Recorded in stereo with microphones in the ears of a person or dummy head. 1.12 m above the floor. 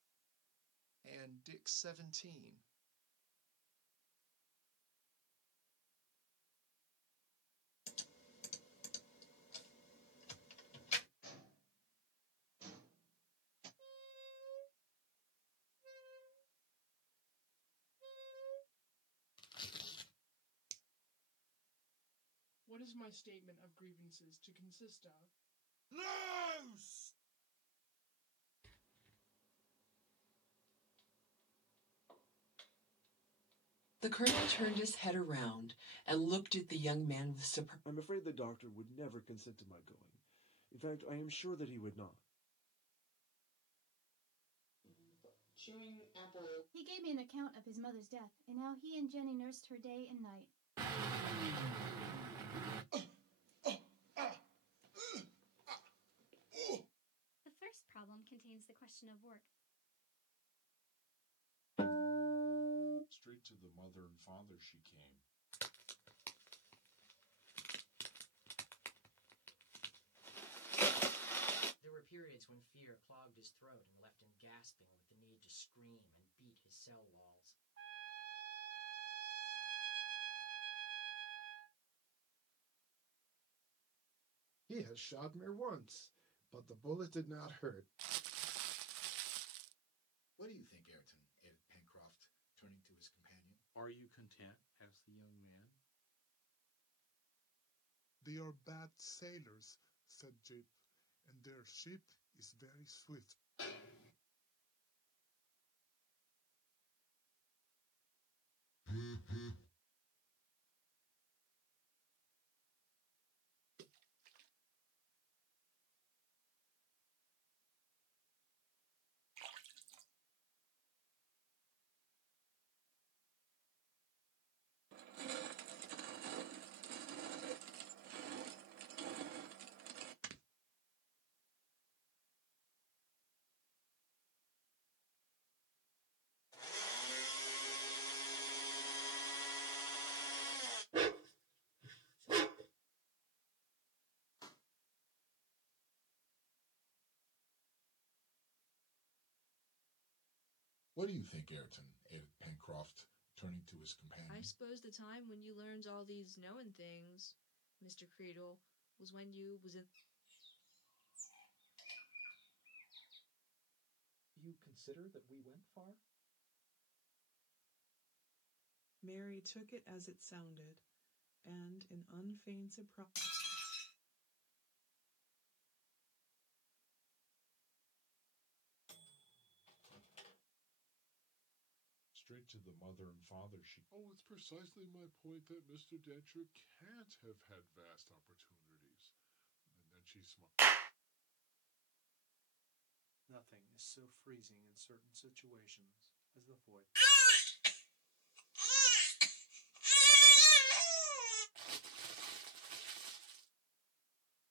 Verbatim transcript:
and Dick seventeen. What is my statement of grievances to consist of? Loose! The colonel turned his head around and looked at the young man with surprise. I'm afraid the doctor would never consent to my going. In fact, I am sure that he would not. Chewing apple. He gave me an account of his mother's death, and how he and Jenny nursed her day and night. The first problem contains the question of work. Straight to the mother and father she came. There were periods when fear clogged his throat and left him gasping with the need to scream and beat his cell walls. He has shot me once, but the bullet did not hurt. What do you think, Ayrton? added Pencroft, turning to his companion. Are you content? asked the young man. They are bad sailors, said Jip, and their ship is very swift. What do you think, Ayrton? added Pencroft, turning to his companion. I suppose the time when you learned all these knowing things, Mister Creedle, was when you was in... You consider that we went far? Mary took it as it sounded, and in unfeigned surprise... Straight to the mother and father she... Oh, it's precisely my point that Mister Datcher can't have had vast opportunities. And then she smiled. Nothing is so freezing in certain situations as the voice.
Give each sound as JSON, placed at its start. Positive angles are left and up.
{"t": 1.0, "sound": "a man speaking", "side_deg": -80, "distance_m": 0.9}
{"t": 7.9, "sound": "typing on a keyboard", "side_deg": 35, "distance_m": 1.8}
{"t": 11.2, "sound": "footsteps", "side_deg": 35, "distance_m": 1.3}
{"t": 13.8, "sound": "a squeak", "side_deg": -30, "distance_m": 1.3}
{"t": 19.4, "sound": "tearing paper", "side_deg": 25, "distance_m": 0.7}
{"t": 20.7, "sound": "a finger snap", "side_deg": -20, "distance_m": 0.7}
{"t": 22.7, "sound": "a woman speaking", "side_deg": 40, "distance_m": 1.2}
{"t": 25.9, "sound": "a shout", "side_deg": -30, "distance_m": 1.2}
{"t": 28.6, "sound": "a door slam", "side_deg": 10, "distance_m": 0.7}
{"t": 34.0, "sound": "a woman speaking", "side_deg": 35, "distance_m": 1.8}
{"t": 37.9, "sound": "a man speaking", "side_deg": 30, "distance_m": 0.6}
{"t": 44.8, "sound": "chewing", "side_deg": 20, "distance_m": 0.6}
{"t": 46.7, "sound": "a woman speaking", "side_deg": -70, "distance_m": 1.0}
{"t": 50.8, "sound": "a drill", "side_deg": -15, "distance_m": 1.1}
{"t": 52.9, "sound": "a shout", "side_deg": -50, "distance_m": 1.0}
{"t": 57.5, "sound": "a woman speaking", "side_deg": 40, "distance_m": 0.6}
{"t": 61.8, "sound": "a guitar", "side_deg": 15, "distance_m": 0.5}
{"t": 63.1, "sound": "a man speaking", "side_deg": 30, "distance_m": 2.0}
{"t": 65.5, "sound": "a crack", "side_deg": 10, "distance_m": 0.7}
{"t": 71.8, "sound": "a man speaking", "side_deg": 70, "distance_m": 1.6}
{"t": 77.8, "sound": "a trumpet", "side_deg": -50, "distance_m": 1.4}
{"t": 84.7, "sound": "a man speaking", "side_deg": 5, "distance_m": 0.8}
{"t": 88.0, "sound": "crumpling", "side_deg": -70, "distance_m": 0.6}
{"t": 90.4, "sound": "a man speaking", "side_deg": 80, "distance_m": 1.4}
{"t": 93.8, "sound": "a man speaking", "side_deg": 65, "distance_m": 0.8}
{"t": 98.2, "sound": "a man speaking", "side_deg": 20, "distance_m": 0.6}
{"t": 103.6, "sound": "a snare drum", "side_deg": 65, "distance_m": 1.3}
{"t": 108.9, "sound": "a phone buzzing", "side_deg": 60, "distance_m": 0.8}
{"t": 113.8, "sound": "a splash", "side_deg": -45, "distance_m": 1.0}
{"t": 119.4, "sound": "a splash", "side_deg": -35, "distance_m": 0.7}
{"t": 124.9, "sound": "crushing", "side_deg": -45, "distance_m": 0.7}
{"t": 130.2, "sound": "snoring", "side_deg": -60, "distance_m": 0.9}
{"t": 136.5, "sound": "a blender", "side_deg": 20, "distance_m": 0.7}
{"t": 140.9, "sound": "a dog barking", "side_deg": -15, "distance_m": 0.9}
{"t": 144.4, "sound": "a pop", "side_deg": 20, "distance_m": 0.6}
{"t": 151.0, "sound": "a man speaking", "side_deg": 25, "distance_m": 0.9}
{"t": 154.3, "sound": "a woman speaking", "side_deg": 65, "distance_m": 0.8}
{"t": 159.9, "sound": "a bird", "side_deg": 25, "distance_m": 2.0}
{"t": 164.4, "sound": "a man speaking", "side_deg": -20, "distance_m": 0.9}
{"t": 169.0, "sound": "a woman speaking", "side_deg": 10, "distance_m": 1.1}
{"t": 173.2, "sound": "dishes clattering", "side_deg": 65, "distance_m": 1.3}
{"t": 178.9, "sound": "a microwave", "side_deg": 35, "distance_m": 0.6}
{"t": 182.2, "sound": "a man speaking", "side_deg": 30, "distance_m": 0.9}
{"t": 183.9, "sound": "a man speaking", "side_deg": -5, "distance_m": 0.8}
{"t": 190.6, "sound": "a clap", "side_deg": -10, "distance_m": 0.5}
{"t": 193.3, "sound": "a man speaking", "side_deg": -50, "distance_m": 1.2}
{"t": 196.9, "sound": "a baby crying", "side_deg": 20, "distance_m": 1.7}
{"t": 201.6, "sound": "crumpling", "side_deg": -25, "distance_m": 0.8}